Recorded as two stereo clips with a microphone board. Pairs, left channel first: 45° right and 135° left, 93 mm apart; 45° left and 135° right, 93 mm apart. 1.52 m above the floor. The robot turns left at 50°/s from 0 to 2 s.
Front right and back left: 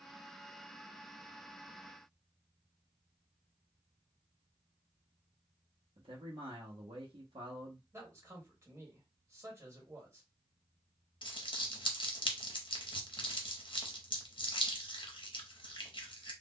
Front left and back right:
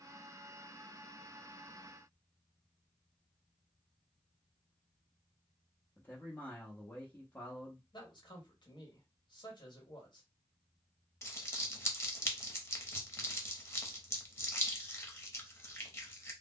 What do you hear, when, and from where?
6.0 s a man speaking: 115° left, 0.7 m
7.9 s a man speaking: 75° left, 1.3 m
11.2 s crumpling: 15° right, 0.6 m